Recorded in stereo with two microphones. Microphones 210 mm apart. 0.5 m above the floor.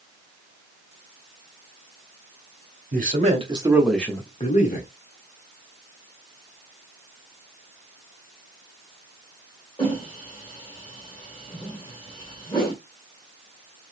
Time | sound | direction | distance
2.9 | a man speaking | 40° right (ahead or behind) | 1.5 m
9.8 | a whoosh | 25° left (ahead or behind) | 1.8 m